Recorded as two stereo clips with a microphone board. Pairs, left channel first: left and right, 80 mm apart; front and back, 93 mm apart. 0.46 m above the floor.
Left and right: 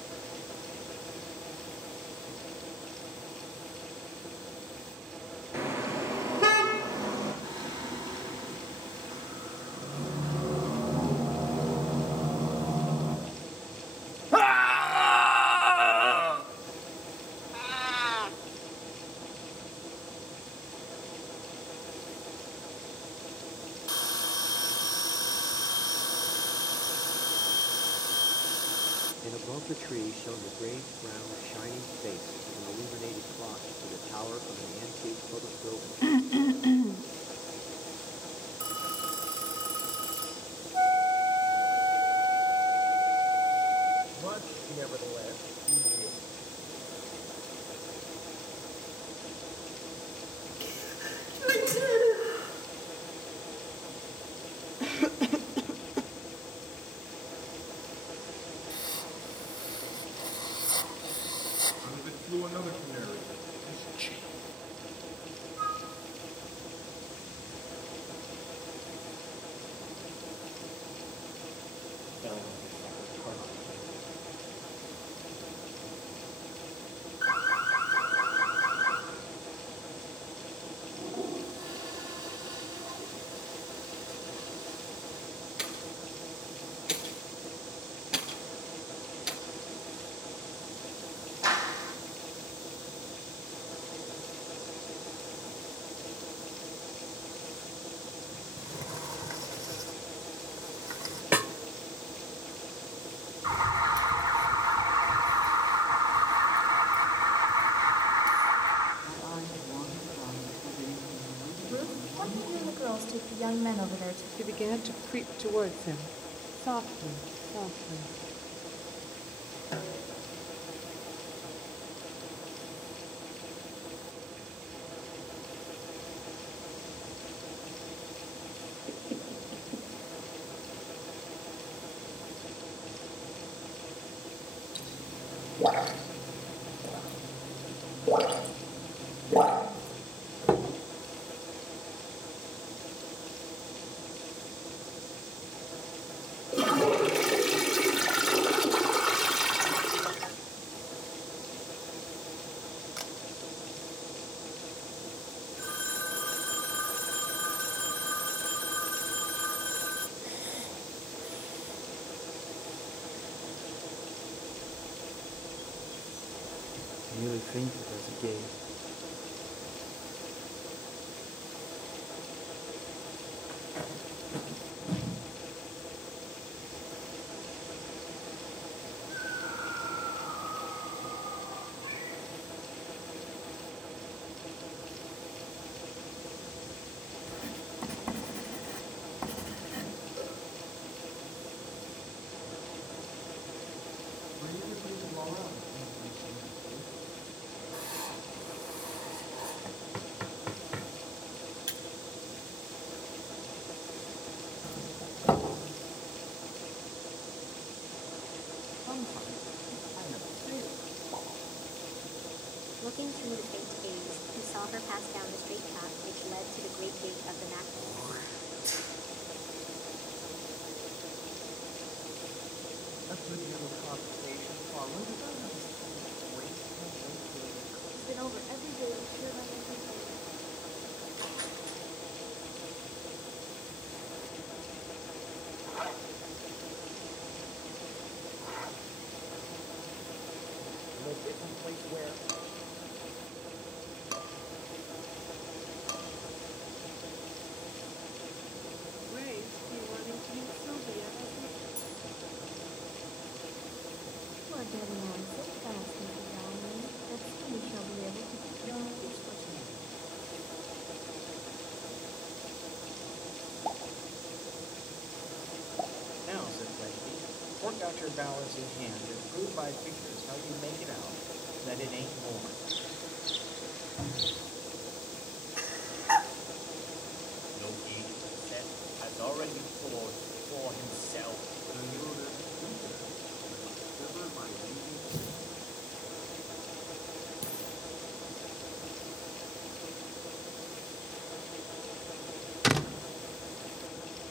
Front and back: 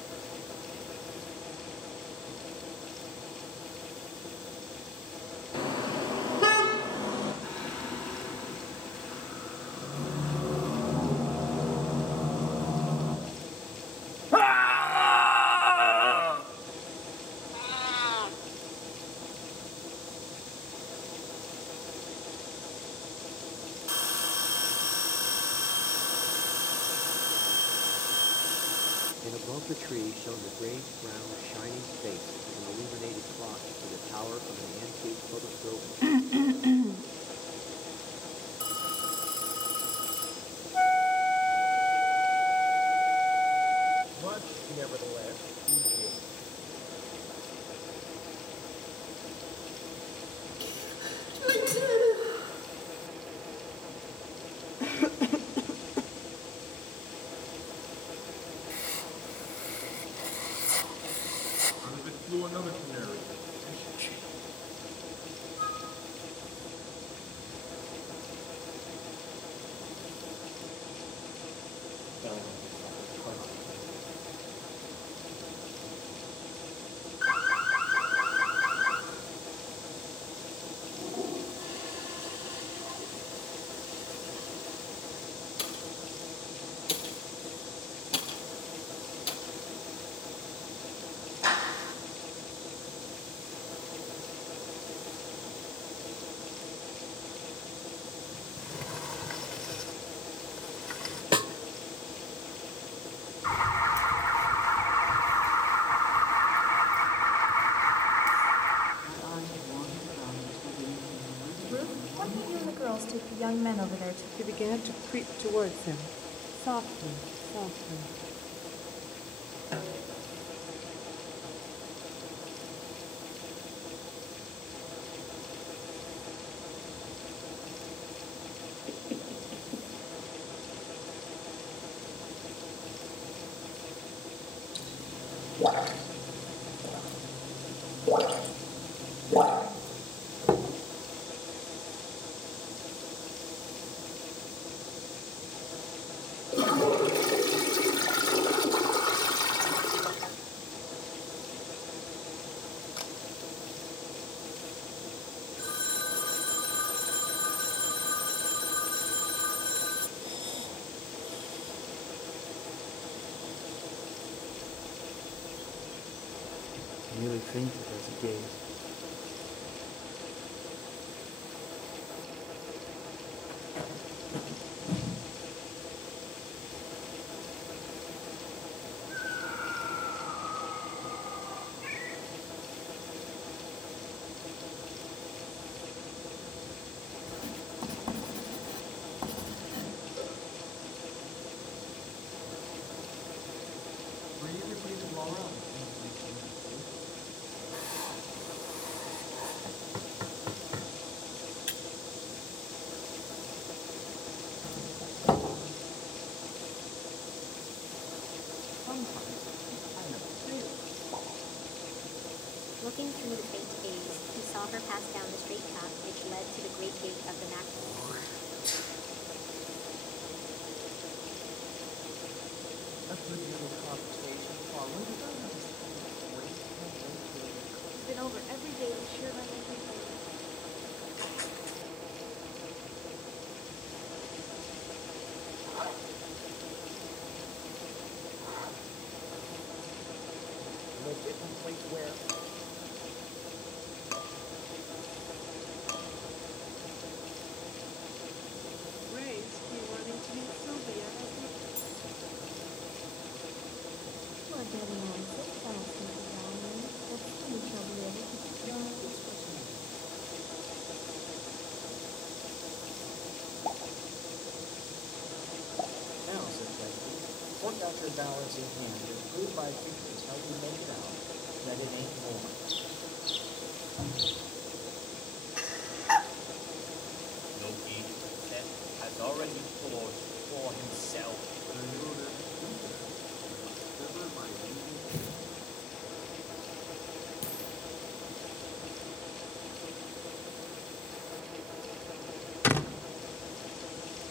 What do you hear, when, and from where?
5.5 s a car horn: 30° right, 3.5 m; by 7.3 s 45° right, 6 m
7.4 s singing: 75° right, 6 m
14.3 s a scream: 10° left, 0.9 m
17.5 s a cat meowing: 5° left, 0.8 m
23.9 s a bell: 125° left, 0.7 m
29.2 s a man speaking: 140° left, 0.7 m
36.0 s throat clearing: 130° left, 0.6 m
38.6 s a phone ringing: 135° right, 2.5 m
40.7 s a flute: 75° right, 0.6 m
44.1 s a man speaking: 130° right, 1.2 m
45.7 s a bicycle bell: 30° left, 3 m
50.6 s a sneeze: 140° right, 6 m
54.8 s a cough: 10° right, 0.7 m
58.7 s writing: 65° left, 2 m
61.8 s a man speaking: 110° right, 5 m
64.0 s whispering: 25° left, 0.8 m
65.6 s a flute: straight ahead, 4.5 m
72.0 s a man speaking: 5° left, 8.5 m
77.2 s an alarm: 75° left, 2.5 m
80.8 s a toilet flushing: 115° right, 3 m
85.6 s a pop: 10° right, 3 m
91.4 s a clap: 125° right, 3 m
98.3 s a sliding door: 80° right, 1.9 m
101.3 s a snare drum: 155° right, 0.6 m
103.4 s an alarm: 55° right, 2.5 m
109.0 s a woman speaking: 30° left, 4 m
111.7 s a woman speaking: 120° right, 3 m
114.4 s a woman speaking: 30° left, 0.7 m
119.7 s a snare drum: 125° left, 0.6 m
128.9 s knocking: 90° right, 9 m
134.8 s a pop: 15° right, 8.5 m
139.8 s a doorbell: 140° right, 1.6 m
146.5 s a toilet flushing: 5° right, 1.1 m
153.0 s a camera shutter: straight ahead, 2.5 m
155.6 s a phone ringing: 25° left, 0.8 m
160.2 s breathing: 155° right, 5.5 m
164.5 s a bird: 115° right, 2.5 m
167.1 s a man speaking: 45° right, 0.8 m
173.5 s tape being pulled: 5° right, 7.5 m
179.1 s a scream: 65° right, 3 m
181.8 s a cat meowing: 80° right, 4.5 m
187.3 s writing: 145° right, 3.5 m
190.2 s a cowbell: 35° right, 7 m
194.4 s a man speaking: 80° right, 3.5 m
197.7 s writing: 80° right, 8 m
199.7 s knocking: 155° right, 0.8 m
201.7 s breaking glass: 115° right, 1.9 m
204.6 s a doorbell: 25° left, 3 m
208.8 s a man speaking: 40° right, 3 m
211.1 s a pop: 50° right, 3 m
212.8 s a woman speaking: 55° right, 1.2 m
217.8 s throat clearing: 35° right, 5 m
223.1 s a woman speaking: 130° right, 3 m
227.9 s a woman speaking: 105° right, 1.3 m
231.0 s tearing paper: 55° right, 5 m
235.7 s a zipper: 170° right, 1.8 m
240.9 s a man speaking: 120° right, 1.1 m
242.3 s dishes clattering: 60° right, 3.5 m
249.0 s a woman speaking: 70° right, 1.2 m
251.8 s cutlery clinking: 60° right, 9 m
254.4 s a woman speaking: 150° right, 1.9 m
258.6 s a man speaking: 25° left, 8.5 m
263.6 s a pop: 5° left, 3.5 m
266.2 s a man speaking: 160° right, 1.9 m
272.7 s a bird: 15° left, 2 m
274.0 s a cupboard door: 145° right, 3 m
275.6 s breathing: 115° right, 0.5 m
277.6 s a man speaking: 40° left, 2.5 m
281.7 s a man speaking: 35° left, 4.5 m
285.1 s tearing paper: 70° right, 6.5 m
287.4 s a dropped coin: 50° right, 2.5 m
292.6 s a door slam: straight ahead, 0.9 m